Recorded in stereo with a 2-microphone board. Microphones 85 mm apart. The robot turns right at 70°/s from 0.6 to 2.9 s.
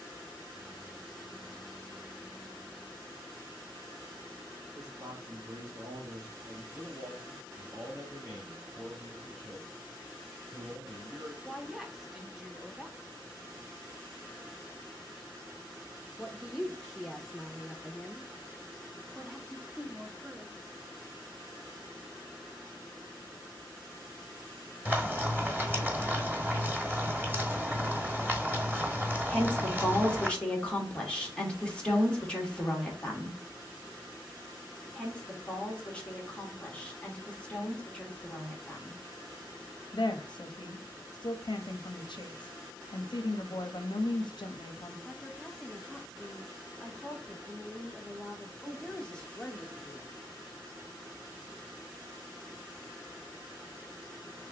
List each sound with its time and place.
4.8 s a man speaking: 50° right (ahead or behind), 1.1 m
6.7 s a man speaking: 10° left (ahead or behind), 2 m
11.4 s a woman speaking: 5° right (ahead or behind), 0.7 m
16.2 s a woman speaking: 5° left (ahead or behind), 0.5 m
19.1 s a woman speaking: 10° right (ahead or behind), 0.8 m
24.9 s frying: 20° right (ahead or behind), 1.1 m
29.3 s a woman speaking: 15° left (ahead or behind), 1.4 m
35.0 s a woman speaking: 15° left (ahead or behind), 1.6 m
39.9 s a woman speaking: 60° left (ahead or behind), 0.7 m
45.0 s a woman speaking: 5° left (ahead or behind), 1.0 m
48.6 s a woman speaking: 10° left (ahead or behind), 0.9 m